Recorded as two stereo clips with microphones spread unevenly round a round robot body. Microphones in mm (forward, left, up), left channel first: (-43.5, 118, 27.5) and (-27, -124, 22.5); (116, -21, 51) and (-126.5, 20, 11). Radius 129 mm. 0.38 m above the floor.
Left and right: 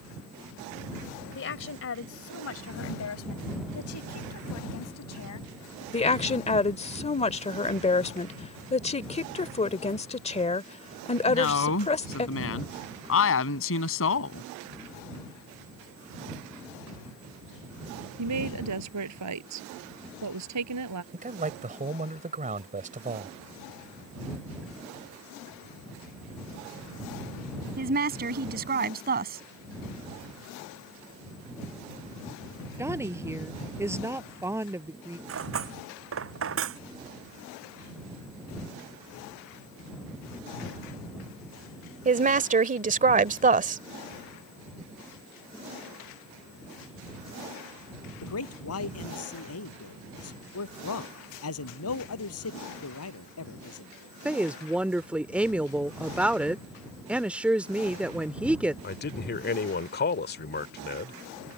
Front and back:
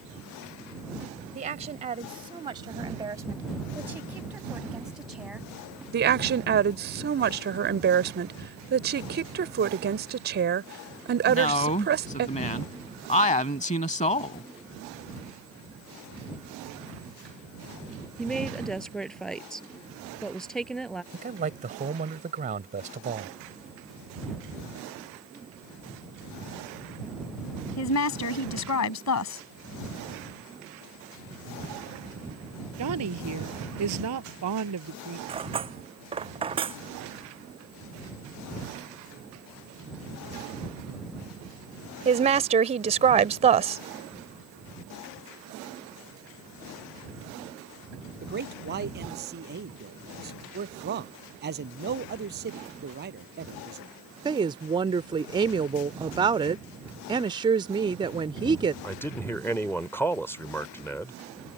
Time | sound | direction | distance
1.4 | a woman speaking | 120° left | ?
5.9 | a woman speaking | 150° left | ?
11.3 | a man speaking | 55° left | ?
18.2 | a woman speaking | 95° right | ?
21.1 | a man speaking | 140° right | ?
27.8 | a woman speaking | 30° right | ?
32.8 | a woman speaking | 165° right | ?
35.3 | cutlery clinking | 120° right | ?
42.0 | a woman speaking | 135° right | ?
48.2 | a man speaking | 120° left | ?
54.2 | a woman speaking | 165° right | ?
58.8 | a man speaking | 80° left | ?